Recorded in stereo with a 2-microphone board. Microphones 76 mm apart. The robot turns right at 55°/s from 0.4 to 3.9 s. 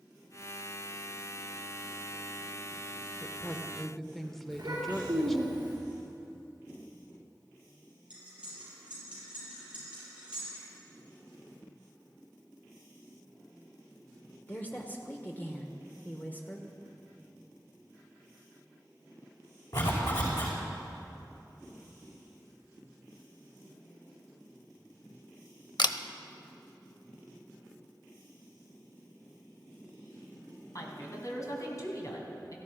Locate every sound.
3.2 s a woman speaking: 135° left, 1.0 m; by 5.5 s 175° left, 1.0 m
4.5 s a child speaking: 55° right (ahead or behind), 4 m
8.1 s cutlery clinking: 15° right (ahead or behind), 7 m
14.5 s a woman speaking: 25° left (ahead or behind), 1.1 m
19.7 s a zipper: 65° left (ahead or behind), 5.5 m
25.8 s a camera shutter: 70° left (ahead or behind), 0.5 m
30.8 s a woman speaking: 50° left (ahead or behind), 3 m